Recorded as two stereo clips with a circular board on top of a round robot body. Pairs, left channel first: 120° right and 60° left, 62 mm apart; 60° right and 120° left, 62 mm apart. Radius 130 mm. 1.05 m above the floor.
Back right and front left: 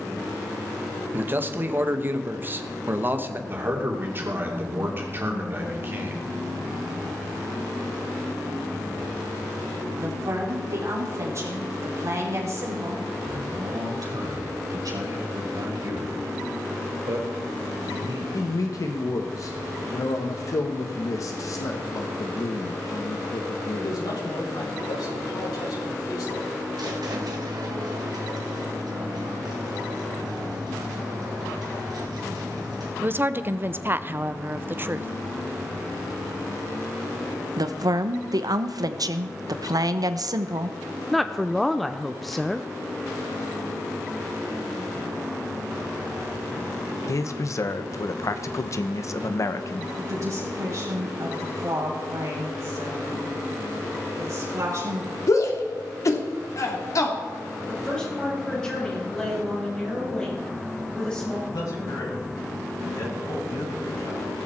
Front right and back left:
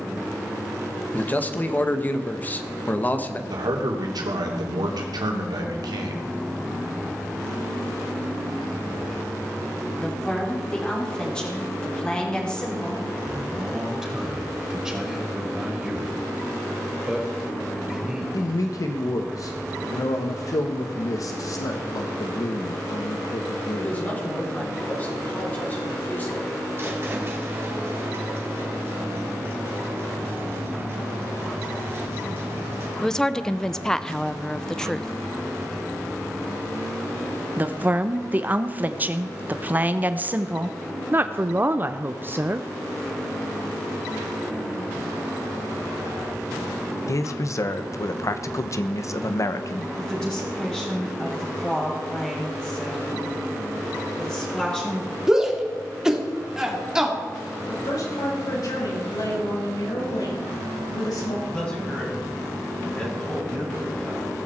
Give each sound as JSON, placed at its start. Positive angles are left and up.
{"t": 1.1, "sound": "a man speaking", "azimuth_deg": 5, "distance_m": 1.4}
{"t": 3.5, "sound": "a man speaking", "azimuth_deg": 115, "distance_m": 3.0}
{"t": 10.0, "sound": "a woman speaking", "azimuth_deg": 15, "distance_m": 4.0}
{"t": 13.2, "sound": "a man speaking", "azimuth_deg": 40, "distance_m": 5.5}
{"t": 18.3, "sound": "a man speaking", "azimuth_deg": -85, "distance_m": 1.4}
{"t": 23.8, "sound": "a woman speaking", "azimuth_deg": -120, "distance_m": 6.5}
{"t": 26.8, "sound": "a squeak", "azimuth_deg": 65, "distance_m": 2.5}
{"t": 33.0, "sound": "a woman speaking", "azimuth_deg": 20, "distance_m": 0.9}
{"t": 37.6, "sound": "a woman speaking", "azimuth_deg": 60, "distance_m": 1.1}
{"t": 41.1, "sound": "a woman speaking", "azimuth_deg": 155, "distance_m": 0.8}
{"t": 47.1, "sound": "a man speaking", "azimuth_deg": -90, "distance_m": 1.3}
{"t": 50.0, "sound": "a woman speaking", "azimuth_deg": 20, "distance_m": 7.0}
{"t": 55.3, "sound": "a shout", "azimuth_deg": -160, "distance_m": 2.5}
{"t": 57.7, "sound": "a woman speaking", "azimuth_deg": -40, "distance_m": 8.5}
{"t": 61.5, "sound": "a man speaking", "azimuth_deg": -130, "distance_m": 7.0}